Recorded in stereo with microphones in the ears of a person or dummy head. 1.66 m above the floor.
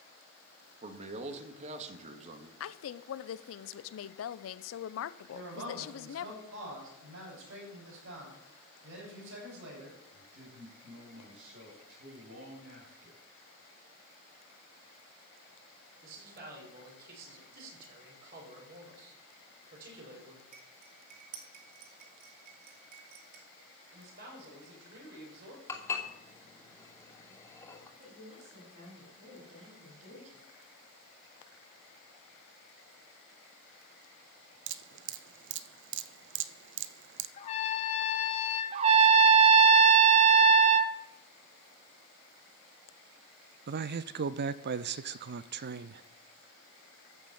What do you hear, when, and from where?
0.8 s a man speaking: 40° right (ahead or behind), 1.8 m
2.6 s a woman speaking: 75° left (ahead or behind), 0.8 m
5.3 s a man speaking: 70° right (ahead or behind), 8 m
10.1 s a man speaking: 85° right, 8 m
16.0 s a man speaking: 55° right (ahead or behind), 6.5 m
20.5 s cutlery clinking: 50° right (ahead or behind), 1.5 m
23.9 s a woman speaking: 60° right (ahead or behind), 6.5 m
25.7 s dishes clattering: 15° left (ahead or behind), 3 m
28.0 s a woman speaking: 40° right (ahead or behind), 9 m
34.7 s dripping: 60° right (ahead or behind), 0.7 m
37.4 s a trumpet: 35° left (ahead or behind), 2 m
38.7 s a trumpet: 35° right (ahead or behind), 0.9 m
43.7 s a man speaking: 55° right (ahead or behind), 0.6 m